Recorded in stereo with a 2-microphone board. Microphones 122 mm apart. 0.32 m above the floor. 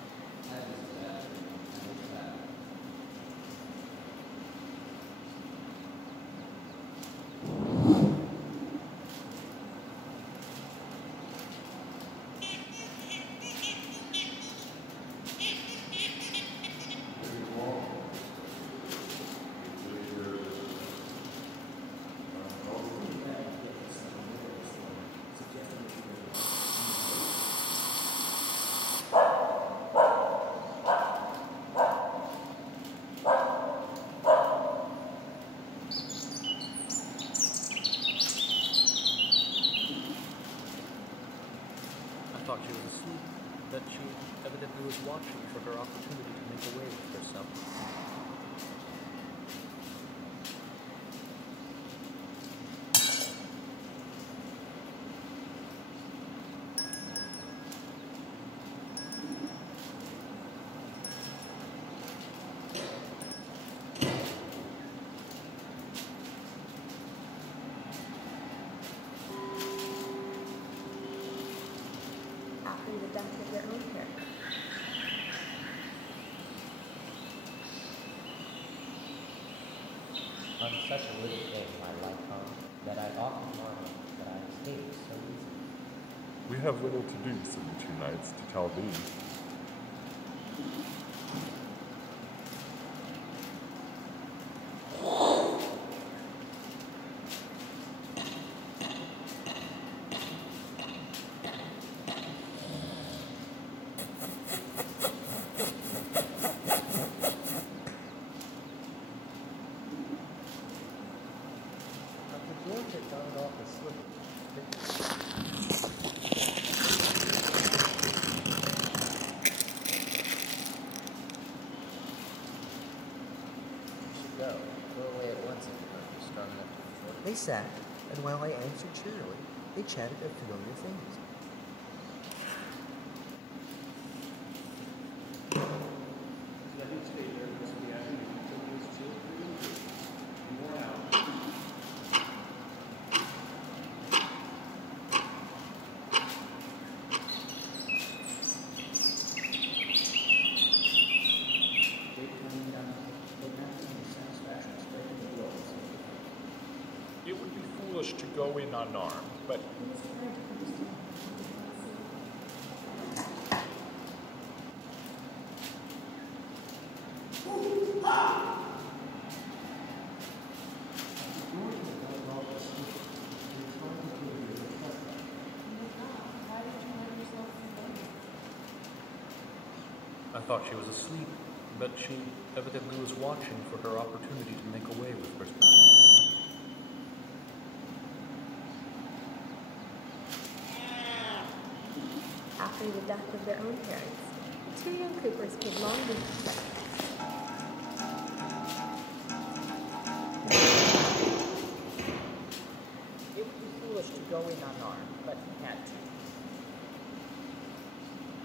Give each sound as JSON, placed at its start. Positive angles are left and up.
{"t": 0.5, "sound": "a man speaking", "side_deg": -40, "distance_m": 3.0}
{"t": 7.4, "sound": "a whoosh", "side_deg": 30, "distance_m": 1.8}
{"t": 12.4, "sound": "a squeak", "side_deg": 70, "distance_m": 2.5}
{"t": 17.1, "sound": "a man speaking", "side_deg": 85, "distance_m": 9.5}
{"t": 22.9, "sound": "a man speaking", "side_deg": -40, "distance_m": 6.5}
{"t": 26.3, "sound": "frying", "side_deg": 45, "distance_m": 1.6}
{"t": 29.1, "sound": "a dog barking", "side_deg": 50, "distance_m": 6.0}
{"t": 35.9, "sound": "a bird", "side_deg": 50, "distance_m": 1.1}
{"t": 42.3, "sound": "a man speaking", "side_deg": 15, "distance_m": 0.9}
{"t": 47.5, "sound": "a whoosh", "side_deg": -30, "distance_m": 1.9}
{"t": 52.9, "sound": "dishes clattering", "side_deg": 45, "distance_m": 1.4}
{"t": 56.8, "sound": "a doorbell", "side_deg": 20, "distance_m": 1.7}
{"t": 62.7, "sound": "a microwave", "side_deg": -65, "distance_m": 4.0}
{"t": 69.3, "sound": "a clink", "side_deg": 35, "distance_m": 7.0}
{"t": 72.6, "sound": "a woman speaking", "side_deg": 30, "distance_m": 1.2}
{"t": 74.2, "sound": "a bird", "side_deg": -10, "distance_m": 4.0}
{"t": 80.6, "sound": "a man speaking", "side_deg": -50, "distance_m": 1.3}
{"t": 86.5, "sound": "a man speaking", "side_deg": 15, "distance_m": 0.9}
{"t": 91.2, "sound": "a microwave", "side_deg": -70, "distance_m": 2.0}
{"t": 94.9, "sound": "a whoosh", "side_deg": -45, "distance_m": 2.5}
{"t": 98.2, "sound": "hammering", "side_deg": 70, "distance_m": 8.5}
{"t": 102.3, "sound": "snoring", "side_deg": 60, "distance_m": 5.5}
{"t": 104.0, "sound": "sawing", "side_deg": 20, "distance_m": 0.9}
{"t": 107.9, "sound": "a gunshot", "side_deg": 20, "distance_m": 0.8}
{"t": 112.3, "sound": "a man speaking", "side_deg": 30, "distance_m": 1.1}
{"t": 114.7, "sound": "footsteps", "side_deg": 5, "distance_m": 1.0}
{"t": 116.7, "sound": "tearing paper", "side_deg": -25, "distance_m": 1.0}
{"t": 119.4, "sound": "crushing", "side_deg": -80, "distance_m": 0.9}
{"t": 124.0, "sound": "a man speaking", "side_deg": 40, "distance_m": 1.7}
{"t": 127.2, "sound": "a man speaking", "side_deg": 30, "distance_m": 1.0}
{"t": 132.3, "sound": "a zipper", "side_deg": 75, "distance_m": 2.5}
{"t": 136.7, "sound": "a man speaking", "side_deg": 25, "distance_m": 5.0}
{"t": 141.1, "sound": "ticking", "side_deg": -75, "distance_m": 1.0}
{"t": 147.3, "sound": "a bird", "side_deg": 15, "distance_m": 1.4}
{"t": 152.0, "sound": "a man speaking", "side_deg": 35, "distance_m": 5.5}
{"t": 157.2, "sound": "a man speaking", "side_deg": 5, "distance_m": 1.4}
{"t": 159.8, "sound": "a woman speaking", "side_deg": -40, "distance_m": 7.0}
{"t": 162.9, "sound": "a drawer", "side_deg": 25, "distance_m": 0.9}
{"t": 167.4, "sound": "a shout", "side_deg": 35, "distance_m": 2.5}
{"t": 171.2, "sound": "a man speaking", "side_deg": -50, "distance_m": 2.5}
{"t": 175.7, "sound": "a woman speaking", "side_deg": 45, "distance_m": 2.5}
{"t": 180.3, "sound": "a man speaking", "side_deg": 15, "distance_m": 1.5}
{"t": 185.6, "sound": "an alarm", "side_deg": -30, "distance_m": 1.2}
{"t": 190.6, "sound": "a cat meowing", "side_deg": 85, "distance_m": 1.9}
{"t": 192.6, "sound": "a woman speaking", "side_deg": -25, "distance_m": 1.0}
{"t": 195.6, "sound": "footsteps", "side_deg": 50, "distance_m": 4.0}
{"t": 197.2, "sound": "a guitar", "side_deg": 20, "distance_m": 1.9}
{"t": 200.4, "sound": "breaking glass", "side_deg": -75, "distance_m": 3.5}
{"t": 203.3, "sound": "a man speaking", "side_deg": -20, "distance_m": 1.1}